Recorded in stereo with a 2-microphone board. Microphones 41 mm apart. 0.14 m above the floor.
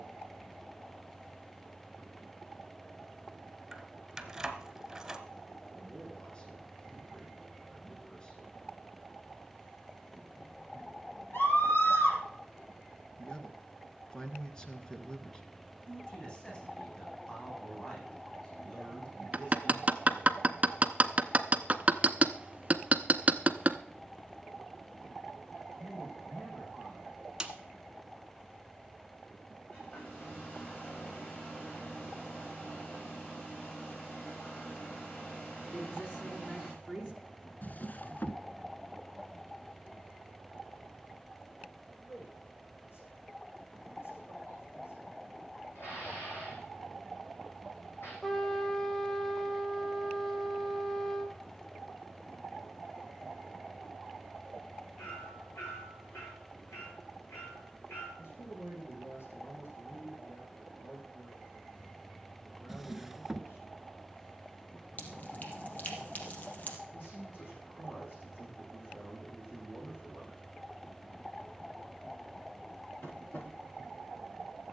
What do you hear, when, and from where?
3.7 s keys jangling: 10° right (ahead or behind), 1.5 m
5.7 s a man speaking: 25° left (ahead or behind), 8 m
11.3 s a scream: 60° left (ahead or behind), 6 m
13.2 s a man speaking: 15° left (ahead or behind), 2.0 m
15.9 s a man speaking: 30° left (ahead or behind), 8.5 m
19.3 s hammering: 40° right (ahead or behind), 0.7 m
25.8 s a man speaking: 65° left (ahead or behind), 6.5 m
27.4 s a snare drum: 20° right (ahead or behind), 1.4 m
29.7 s a hair dryer: 35° left (ahead or behind), 8 m
35.7 s a man speaking: 20° left (ahead or behind), 2.0 m
37.6 s a drawer: 45° left (ahead or behind), 0.6 m
41.9 s a man speaking: 75° left (ahead or behind), 6.5 m
45.8 s dishes clattering: 80° left, 6 m
48.2 s a trumpet: 5° left (ahead or behind), 1.0 m
55.0 s hammering: 80° left, 5.5 m
58.2 s a man speaking: 75° left (ahead or behind), 5.5 m
62.7 s a drawer: 5° right (ahead or behind), 0.6 m
65.0 s dripping: 40° left (ahead or behind), 3.5 m
66.9 s a man speaking: 55° left (ahead or behind), 10 m
73.0 s tapping: 50° left (ahead or behind), 5 m